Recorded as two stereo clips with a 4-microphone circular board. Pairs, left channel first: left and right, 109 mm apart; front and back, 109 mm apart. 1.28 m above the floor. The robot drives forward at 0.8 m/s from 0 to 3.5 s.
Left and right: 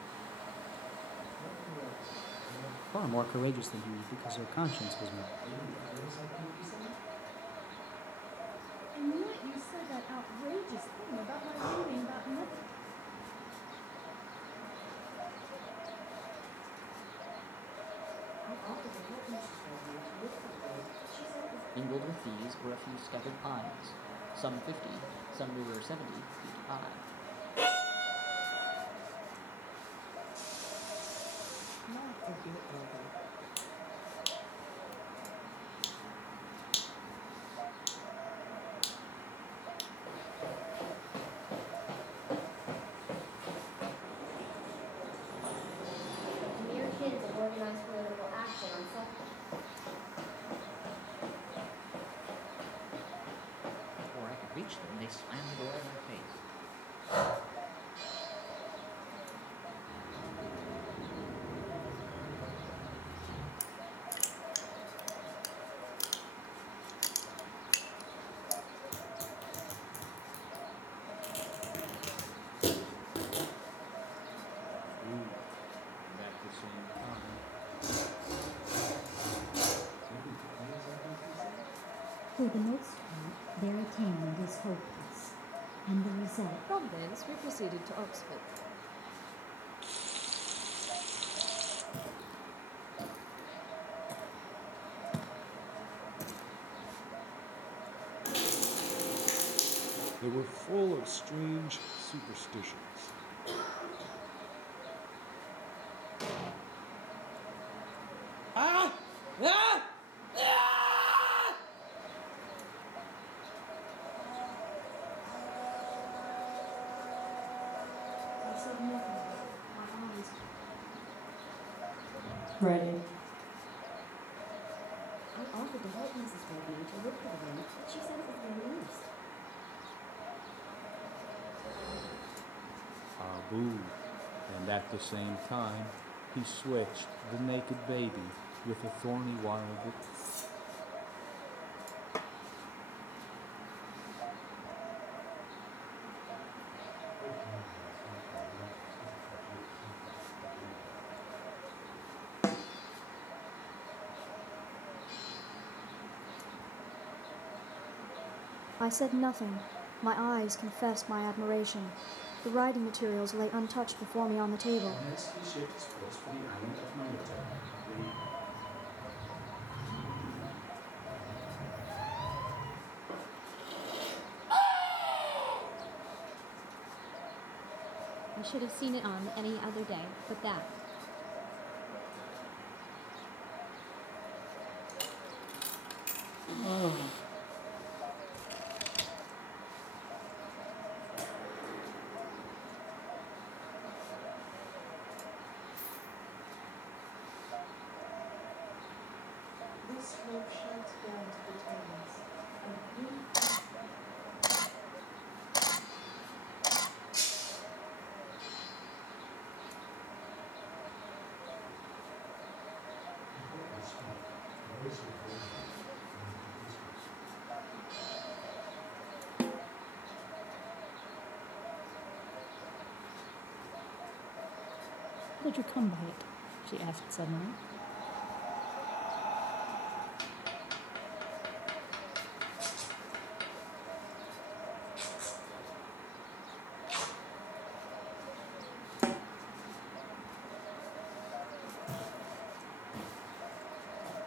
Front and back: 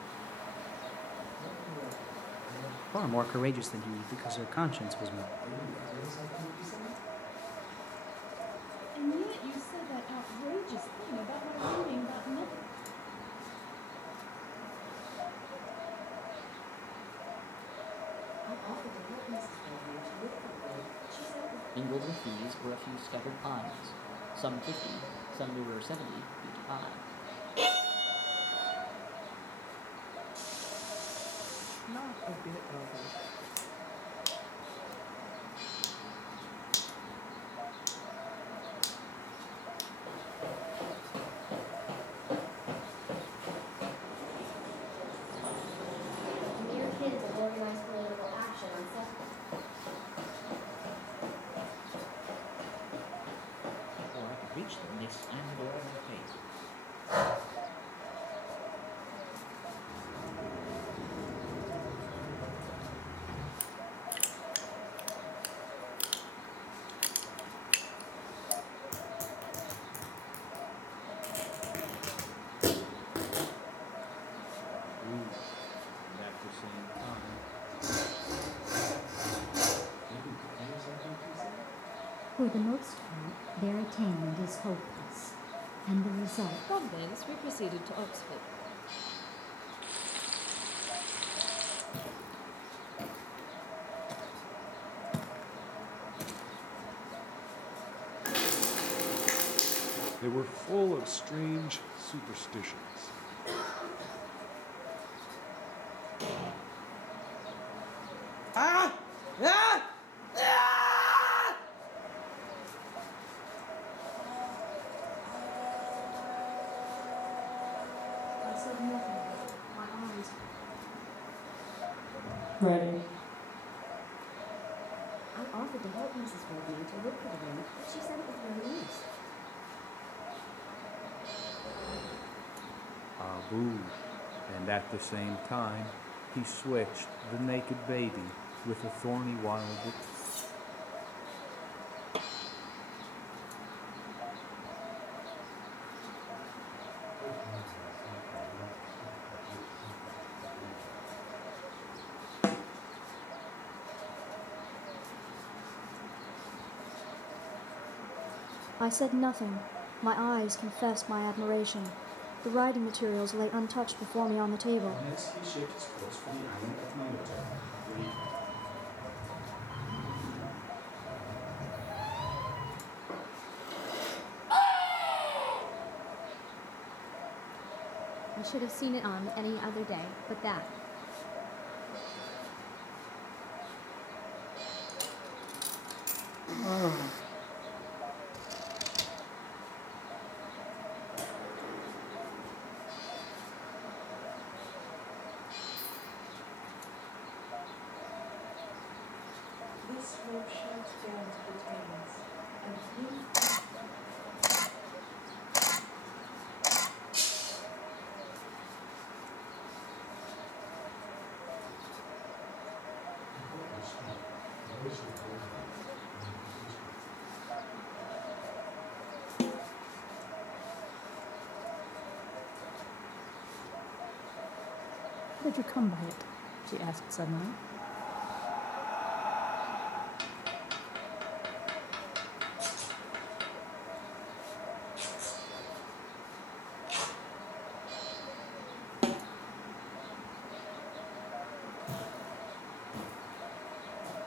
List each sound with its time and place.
1.4 s a man speaking: 165° left, 1.6 m; by 2.8 s 170° left, 2.5 m
2.9 s a man speaking: 50° left, 0.8 m; by 5.3 s 90° left, 0.7 m
5.4 s a woman speaking: 55° left, 4.5 m
8.9 s a woman speaking: 20° right, 1.2 m
11.6 s breathing: 150° left, 3 m
18.4 s a woman speaking: 170° left, 6.5 m
21.8 s a man speaking: 140° right, 1.2 m
27.6 s a violin: 160° left, 1.7 m
30.4 s frying: 155° left, 6.5 m
31.9 s a woman speaking: 75° left, 1.1 m
33.6 s a finger snap: 60° left, 0.6 m
40.1 s running footsteps: 140° left, 6 m; by 43.9 s 165° left, 4.5 m
44.0 s footsteps: 160° right, 6.5 m; by 47.4 s 115° right, 3 m
46.4 s a woman speaking: 170° right, 5 m
49.2 s running footsteps: 140° left, 3 m; by 54.0 s 170° left, 5.5 m
54.1 s a man speaking: 5° right, 1.6 m
57.1 s breathing: 130° left, 4.5 m
59.9 s a sliding door: 75° left, 2 m
63.6 s crushing: 115° left, 0.8 m
68.9 s tearing paper: 115° left, 2.5 m
74.7 s a man speaking: 45° right, 1.2 m
77.0 s sawing: 125° left, 3 m
80.0 s a woman speaking: 90° right, 2.5 m
82.4 s a woman speaking: 90° left, 0.6 m
86.7 s a woman speaking: 30° right, 0.8 m
89.8 s frying: 105° right, 0.7 m
91.9 s footsteps: 75° right, 1.9 m; by 96.5 s 100° left, 1.4 m
98.2 s dripping: 80° left, 1.7 m
100.2 s a man speaking: 100° right, 0.6 m
103.5 s a cough: 110° left, 4.5 m
106.2 s an explosion: 175° left, 1.6 m
108.6 s a scream: 55° right, 0.7 m
114.0 s a blender: 145° left, 6 m
118.4 s a woman speaking: 60° left, 2.5 m
120.4 s writing: 35° left, 2.5 m
125.3 s a woman speaking: 60° left, 1.1 m
131.5 s a whoosh: 40° right, 1.6 m
133.2 s a man speaking: 60° right, 0.6 m
140.0 s cutlery clinking: 25° left, 2.5 m
142.2 s a snare drum: 155° left, 0.6 m
147.2 s a man speaking: 50° left, 5 m
152.4 s a snare drum: 50° left, 0.6 m
158.8 s a woman speaking: 140° right, 0.6 m
164.9 s a man speaking: 145° right, 4 m
167.1 s a cat meowing: 145° left, 2.5 m
173.1 s a drawer: 60° right, 3.5 m
174.5 s a scream: 45° right, 4.5 m
178.4 s a woman speaking: 50° right, 0.6 m
184.9 s a dropped coin: 160° left, 1.1 m
186.5 s a cough: 60° left, 0.8 m
188.3 s scissors: 150° left, 0.9 m
191.2 s a gunshot: 165° right, 4.5 m
195.8 s a dropped coin: 155° left, 5.5 m
199.8 s a woman speaking: 145° left, 3.5 m
203.3 s a camera shutter: 50° left, 0.6 m
207.1 s breaking glass: 145° left, 6.5 m
213.4 s a man speaking: 150° right, 7.5 m
219.4 s a snare drum: 15° right, 0.5 m
225.4 s a woman speaking: 55° left, 0.5 m
227.8 s breathing: 75° left, 1.9 m
230.2 s ticking: 140° left, 1.8 m
232.6 s tearing paper: 170° left, 5.5 m
239.0 s a snare drum: 160° right, 0.7 m
241.9 s footsteps: 175° left, 4.5 m